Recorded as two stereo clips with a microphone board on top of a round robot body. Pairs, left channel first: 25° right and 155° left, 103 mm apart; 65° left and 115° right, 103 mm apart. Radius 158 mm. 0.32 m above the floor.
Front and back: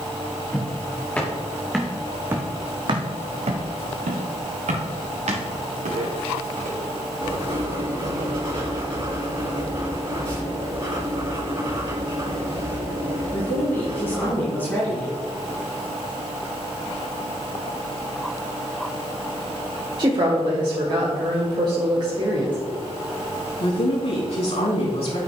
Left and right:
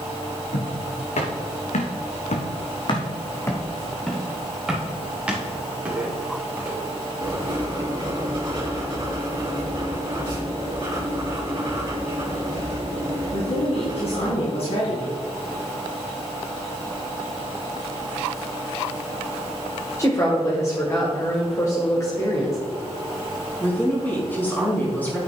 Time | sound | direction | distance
0.5 | footsteps | 45° left | 2 m
7.2 | writing | 160° right | 3.5 m
13.3 | a woman speaking | 50° left | 3 m
20.0 | a woman speaking | 120° left | 2.5 m
23.6 | a woman speaking | 5° right | 4.5 m